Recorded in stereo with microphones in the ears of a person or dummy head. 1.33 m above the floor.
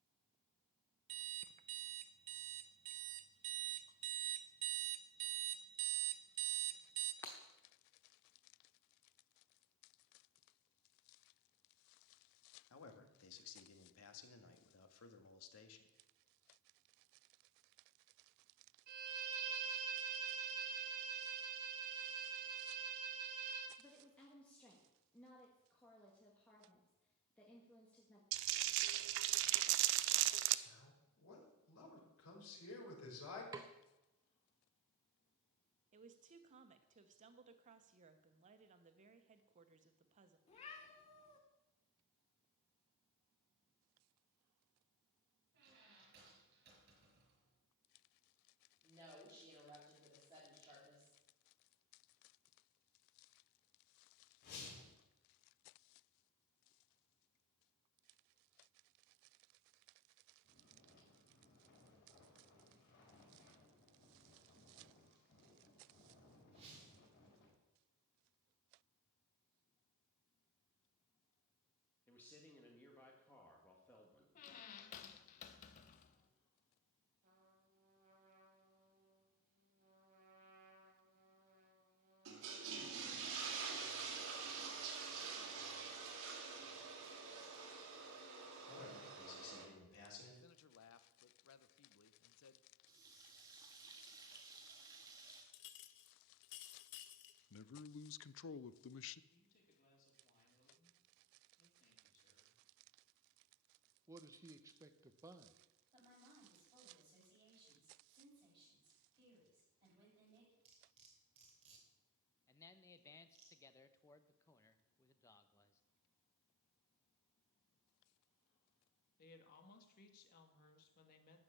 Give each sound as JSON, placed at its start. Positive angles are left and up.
{"t": 1.1, "sound": "an alarm clock", "side_deg": -30, "distance_m": 0.5}
{"t": 7.2, "sound": "breaking glass", "side_deg": 15, "distance_m": 1.0}
{"t": 12.7, "sound": "a man speaking", "side_deg": 85, "distance_m": 1.8}
{"t": 18.9, "sound": "a violin", "side_deg": -55, "distance_m": 1.9}
{"t": 23.8, "sound": "a woman speaking", "side_deg": 10, "distance_m": 1.9}
{"t": 28.3, "sound": "frying", "side_deg": -70, "distance_m": 0.6}
{"t": 30.6, "sound": "a man speaking", "side_deg": 85, "distance_m": 5.5}
{"t": 33.5, "sound": "a snare drum", "side_deg": -15, "distance_m": 0.6}
{"t": 35.9, "sound": "a woman speaking", "side_deg": -40, "distance_m": 1.1}
{"t": 40.5, "sound": "a cat meowing", "side_deg": 30, "distance_m": 1.7}
{"t": 45.5, "sound": "a squeak", "side_deg": -60, "distance_m": 6.0}
{"t": 48.8, "sound": "a woman speaking", "side_deg": -20, "distance_m": 3.5}
{"t": 54.4, "sound": "a whoosh", "side_deg": 55, "distance_m": 4.0}
{"t": 60.4, "sound": "snoring", "side_deg": 60, "distance_m": 5.0}
{"t": 66.5, "sound": "a whoosh", "side_deg": -35, "distance_m": 4.0}
{"t": 72.1, "sound": "a man speaking", "side_deg": 10, "distance_m": 1.7}
{"t": 74.3, "sound": "a squeak", "side_deg": 45, "distance_m": 1.0}
{"t": 77.2, "sound": "a trumpet", "side_deg": -45, "distance_m": 3.5}
{"t": 82.2, "sound": "a toilet flushing", "side_deg": -70, "distance_m": 2.5}
{"t": 88.7, "sound": "a man speaking", "side_deg": 70, "distance_m": 4.0}
{"t": 90.4, "sound": "a man speaking", "side_deg": 80, "distance_m": 0.9}
{"t": 92.9, "sound": "a running tap", "side_deg": -20, "distance_m": 1.6}
{"t": 95.5, "sound": "a clink", "side_deg": 50, "distance_m": 0.8}
{"t": 97.5, "sound": "a man speaking", "side_deg": 65, "distance_m": 0.6}
{"t": 99.3, "sound": "a man speaking", "side_deg": 45, "distance_m": 3.5}
{"t": 104.1, "sound": "a man speaking", "side_deg": -15, "distance_m": 0.9}
{"t": 105.9, "sound": "a woman speaking", "side_deg": -25, "distance_m": 7.5}
{"t": 110.7, "sound": "cutlery clinking", "side_deg": -40, "distance_m": 2.5}
{"t": 112.5, "sound": "a man speaking", "side_deg": 15, "distance_m": 0.9}
{"t": 119.2, "sound": "a woman speaking", "side_deg": 50, "distance_m": 1.8}